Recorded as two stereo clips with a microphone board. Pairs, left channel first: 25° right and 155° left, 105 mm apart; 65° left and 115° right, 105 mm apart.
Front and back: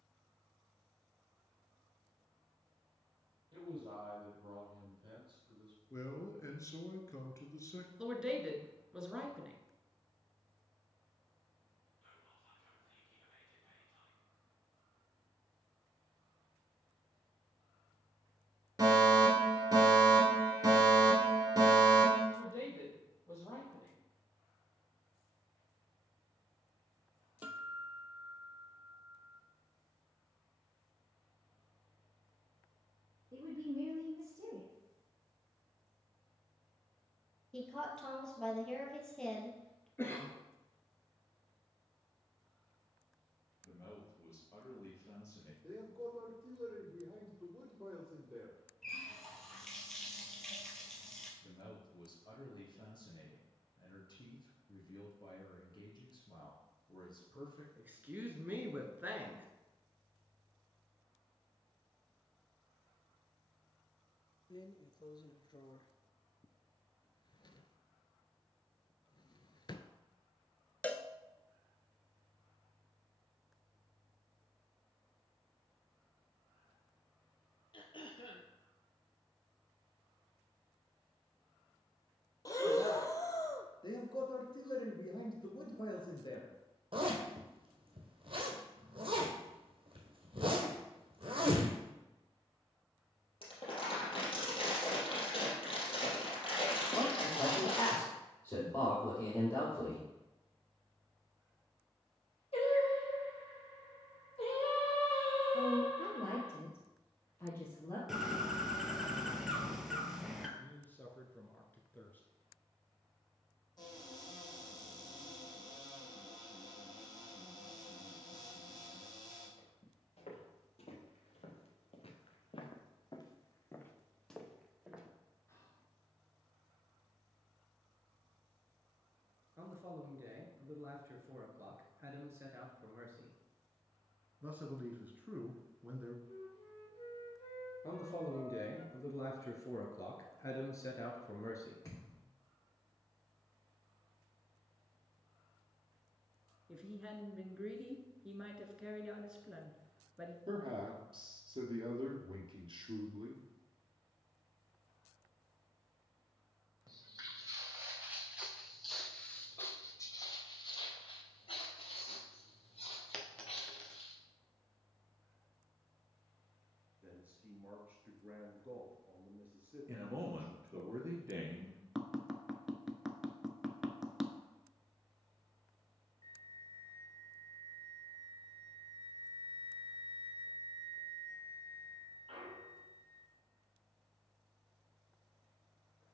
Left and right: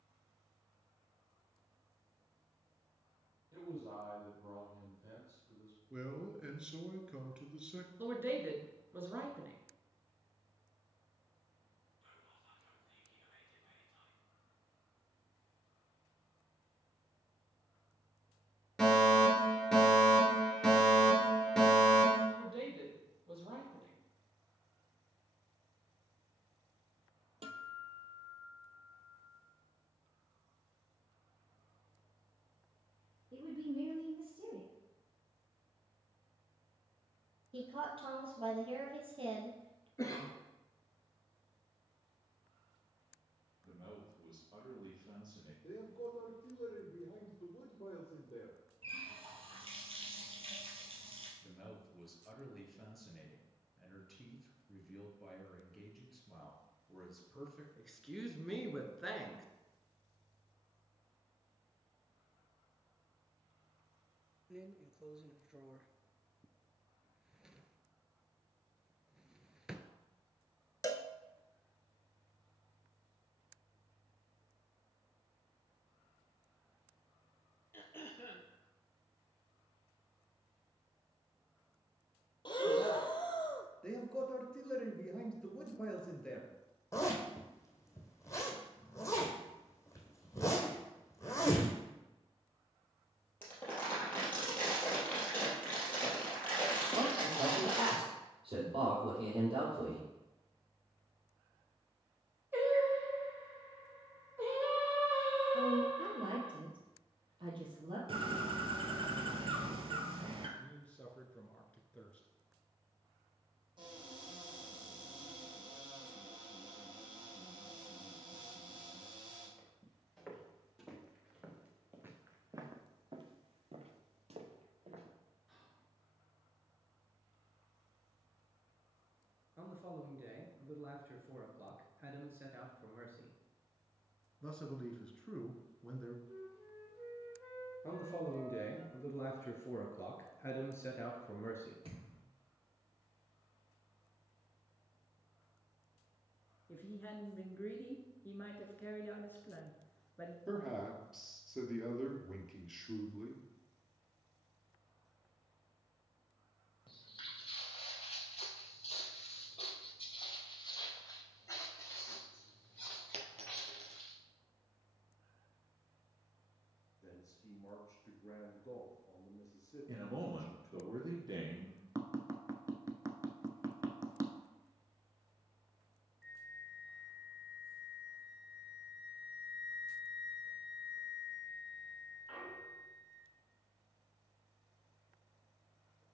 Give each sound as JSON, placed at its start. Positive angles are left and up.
{"t": 3.5, "sound": "a man speaking", "azimuth_deg": -160, "distance_m": 3.5}
{"t": 5.9, "sound": "a man speaking", "azimuth_deg": -40, "distance_m": 1.2}
{"t": 8.0, "sound": "a woman speaking", "azimuth_deg": -135, "distance_m": 1.2}
{"t": 12.0, "sound": "whispering", "azimuth_deg": -100, "distance_m": 3.5}
{"t": 18.8, "sound": "a fire alarm", "azimuth_deg": 150, "distance_m": 2.5}
{"t": 22.3, "sound": "a woman speaking", "azimuth_deg": -85, "distance_m": 3.5}
{"t": 27.4, "sound": "a guitar", "azimuth_deg": -130, "distance_m": 0.8}
{"t": 33.3, "sound": "a woman speaking", "azimuth_deg": -150, "distance_m": 2.5}
{"t": 37.5, "sound": "a woman speaking", "azimuth_deg": -105, "distance_m": 2.0}
{"t": 40.0, "sound": "a cough", "azimuth_deg": 30, "distance_m": 1.5}
{"t": 43.6, "sound": "a man speaking", "azimuth_deg": -80, "distance_m": 3.0}
{"t": 45.6, "sound": "a man speaking", "azimuth_deg": 75, "distance_m": 2.5}
{"t": 48.8, "sound": "a running tap", "azimuth_deg": -110, "distance_m": 1.6}
{"t": 51.4, "sound": "a man speaking", "azimuth_deg": -20, "distance_m": 2.5}
{"t": 57.8, "sound": "a woman speaking", "azimuth_deg": 150, "distance_m": 1.1}
{"t": 64.5, "sound": "a drawer", "azimuth_deg": -30, "distance_m": 0.5}
{"t": 70.8, "sound": "a cowbell", "azimuth_deg": 40, "distance_m": 0.6}
{"t": 77.7, "sound": "throat clearing", "azimuth_deg": 0, "distance_m": 1.1}
{"t": 82.5, "sound": "breathing", "azimuth_deg": 30, "distance_m": 0.7}
{"t": 83.8, "sound": "a man speaking", "azimuth_deg": -10, "distance_m": 1.8}
{"t": 86.9, "sound": "a zipper", "azimuth_deg": 130, "distance_m": 1.7}
{"t": 93.4, "sound": "crumpling", "azimuth_deg": -5, "distance_m": 2.5}
{"t": 96.9, "sound": "a man speaking", "azimuth_deg": -90, "distance_m": 3.5}
{"t": 102.5, "sound": "singing", "azimuth_deg": -40, "distance_m": 2.0}
{"t": 105.5, "sound": "a woman speaking", "azimuth_deg": -85, "distance_m": 2.5}
{"t": 108.1, "sound": "a bird", "azimuth_deg": -120, "distance_m": 1.0}
{"t": 110.6, "sound": "a man speaking", "azimuth_deg": 15, "distance_m": 1.1}
{"t": 113.8, "sound": "a cupboard door", "azimuth_deg": -75, "distance_m": 3.0}
{"t": 119.6, "sound": "footsteps", "azimuth_deg": -15, "distance_m": 2.5}
{"t": 125.5, "sound": "whispering", "azimuth_deg": -25, "distance_m": 1.2}
{"t": 129.6, "sound": "a man speaking", "azimuth_deg": -165, "distance_m": 1.5}
{"t": 134.4, "sound": "a man speaking", "azimuth_deg": 130, "distance_m": 1.1}
{"t": 136.2, "sound": "a flute", "azimuth_deg": -30, "distance_m": 2.5}
{"t": 137.8, "sound": "a man speaking", "azimuth_deg": 15, "distance_m": 1.5}
{"t": 141.8, "sound": "a thud", "azimuth_deg": -80, "distance_m": 3.0}
{"t": 146.7, "sound": "a woman speaking", "azimuth_deg": 90, "distance_m": 1.2}
{"t": 150.5, "sound": "a man speaking", "azimuth_deg": 160, "distance_m": 1.8}
{"t": 156.9, "sound": "footsteps", "azimuth_deg": 105, "distance_m": 1.9}
{"t": 163.1, "sound": "a dropped coin", "azimuth_deg": -105, "distance_m": 1.6}
{"t": 167.0, "sound": "a man speaking", "azimuth_deg": 95, "distance_m": 2.0}
{"t": 169.9, "sound": "a man speaking", "azimuth_deg": -145, "distance_m": 1.9}
{"t": 171.9, "sound": "tapping", "azimuth_deg": -120, "distance_m": 0.6}
{"t": 176.2, "sound": "a flute", "azimuth_deg": -25, "distance_m": 0.8}
{"t": 182.3, "sound": "a clunk", "azimuth_deg": 170, "distance_m": 1.6}